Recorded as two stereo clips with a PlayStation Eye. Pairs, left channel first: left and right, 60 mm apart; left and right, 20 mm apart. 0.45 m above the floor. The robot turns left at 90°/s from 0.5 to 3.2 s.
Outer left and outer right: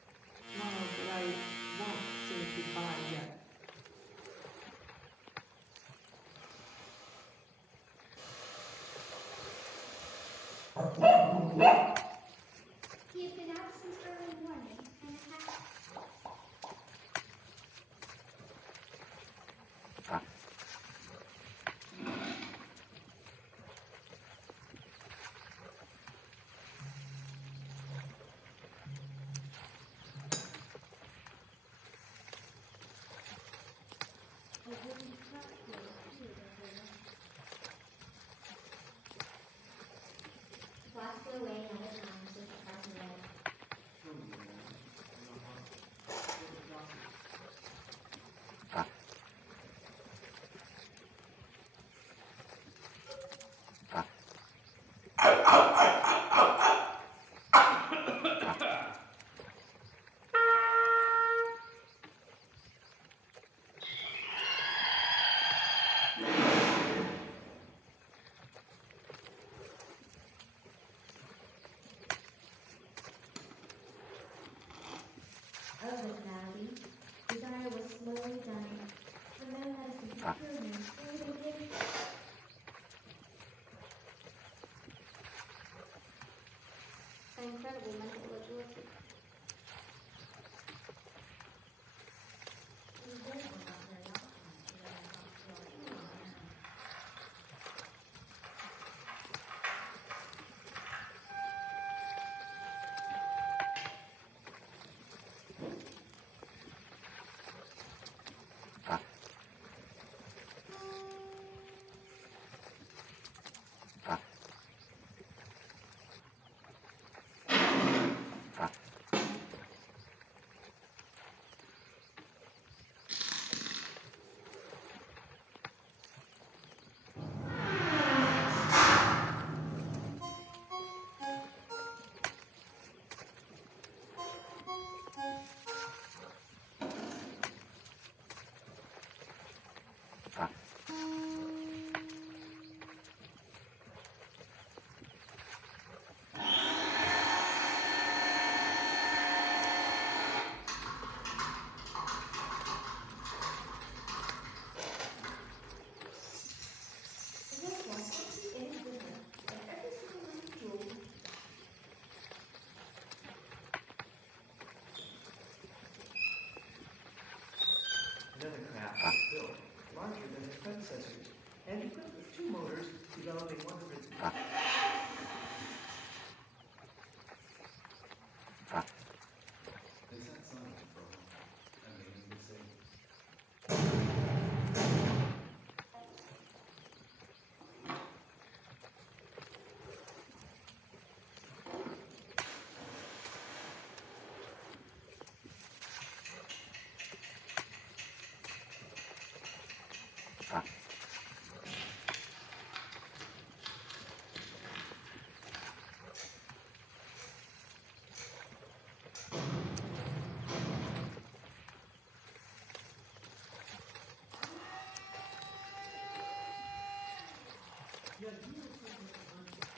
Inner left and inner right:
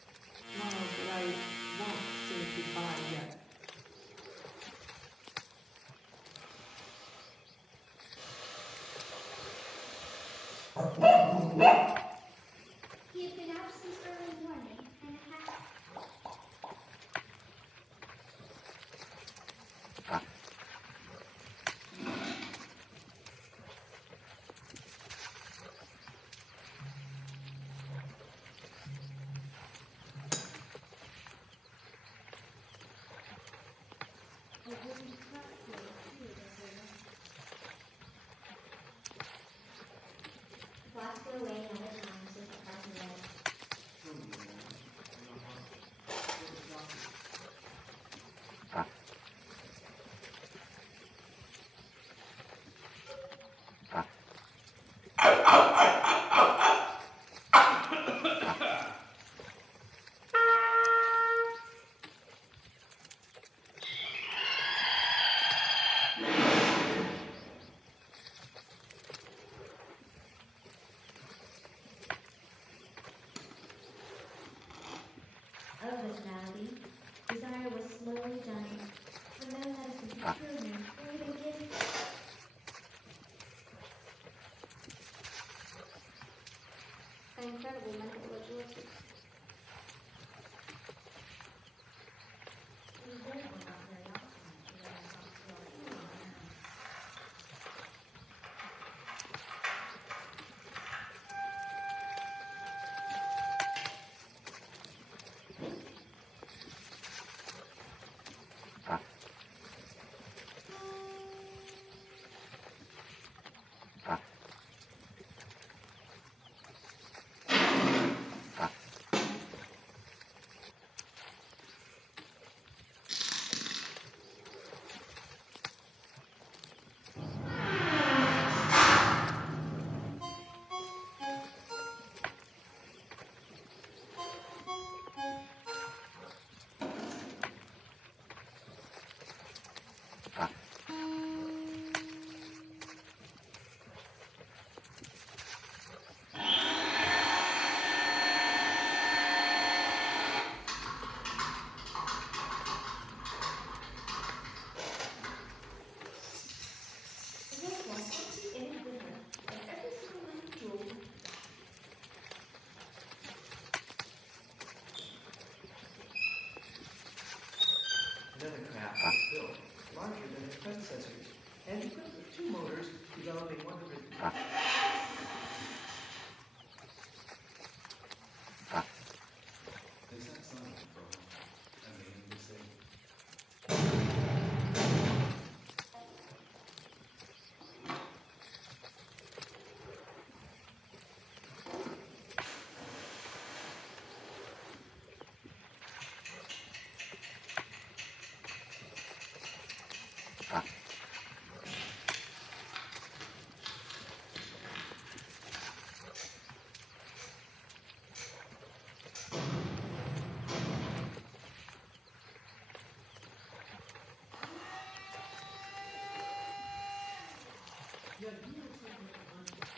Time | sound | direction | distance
0.5 | a woman speaking | 5° left | 0.9 m
6.3 | a running tap | 75° left (ahead or behind) | 4.5 m
10.8 | a dog barking | 20° right (ahead or behind) | 1.3 m
13.1 | a woman speaking | centre (ahead or behind) | 3.5 m
15.5 | a pop | 30° left (ahead or behind) | 1.1 m
21.9 | a drawer | 15° left (ahead or behind) | 1.3 m
26.6 | a phone buzzing | 65° left (ahead or behind) | 4.5 m
30.3 | breaking glass | 10° left (ahead or behind) | 0.5 m
34.6 | a woman speaking | 70° left (ahead or behind) | 4.5 m
40.9 | a woman speaking | centre (ahead or behind) | 1.3 m
44.0 | a man speaking | 15° left (ahead or behind) | 3.5 m
46.1 | cutlery clinking | 55° left (ahead or behind) | 0.5 m
53.1 | a cowbell | 55° left (ahead or behind) | 4 m
55.2 | a dog barking | 70° right (ahead or behind) | 1.2 m
57.7 | a cough | 20° right (ahead or behind) | 0.8 m
60.3 | a trumpet | 25° right (ahead or behind) | 0.7 m
63.8 | a bird | 90° left | 3 m
66.2 | a whoosh | 60° left (ahead or behind) | 4 m
73.1 | crushing | 15° right (ahead or behind) | 0.6 m
75.8 | a woman speaking | 50° right (ahead or behind) | 2 m
81.7 | cutlery clinking | 20° right (ahead or behind) | 2.5 m
87.4 | a woman speaking | 25° right (ahead or behind) | 1.1 m
93.0 | a woman speaking | 45° left (ahead or behind) | 1.6 m
96.6 | keys jangling | 25° right (ahead or behind) | 1.3 m
101.2 | a flute | 85° left | 2.5 m
103.8 | a snare drum | 25° right (ahead or behind) | 2 m
105.5 | a whoosh | 65° right (ahead or behind) | 0.6 m
110.7 | a guitar | 25° left (ahead or behind) | 1.4 m
117.5 | a zipper | 25° left (ahead or behind) | 1.7 m
119.1 | a snare drum | 30° right (ahead or behind) | 0.8 m
123.1 | a crack | 25° right (ahead or behind) | 0.9 m
127.2 | a door slam | 75° left (ahead or behind) | 3 m
130.2 | a ringtone | 65° right (ahead or behind) | 1.9 m
136.8 | a drawer | 10° left (ahead or behind) | 1.2 m
140.9 | a guitar | 80° right | 0.7 m
146.3 | a blender | 75° right (ahead or behind) | 1.5 m
150.5 | typing on a keyboard | 75° left (ahead or behind) | 4 m
154.8 | cutlery clinking | 15° right (ahead or behind) | 0.7 m
156.1 | keys jangling | 60° left (ahead or behind) | 3 m
157.5 | a woman speaking | 55° right (ahead or behind) | 2 m
161.1 | crushing | 25° left (ahead or behind) | 1.1 m
164.9 | a squeak | 35° left (ahead or behind) | 3 m
168.3 | a man speaking | 10° left (ahead or behind) | 1.8 m
174.1 | a bird | 20° left (ahead or behind) | 2.5 m
180.1 | a man speaking | 35° left (ahead or behind) | 2 m
183.7 | an explosion | 50° right (ahead or behind) | 2.5 m
185.9 | a drawer | 30° right (ahead or behind) | 1.0 m
192.4 | a splash | 20° left (ahead or behind) | 3.5 m
196.0 | ticking | centre (ahead or behind) | 3.5 m
201.6 | crumpling | centre (ahead or behind) | 1.2 m
206.1 | ticking | 65° left (ahead or behind) | 3 m
209.3 | an explosion | 20° right (ahead or behind) | 1.7 m
214.3 | a blender | 75° left (ahead or behind) | 3 m
218.1 | a man speaking | 15° right (ahead or behind) | 3 m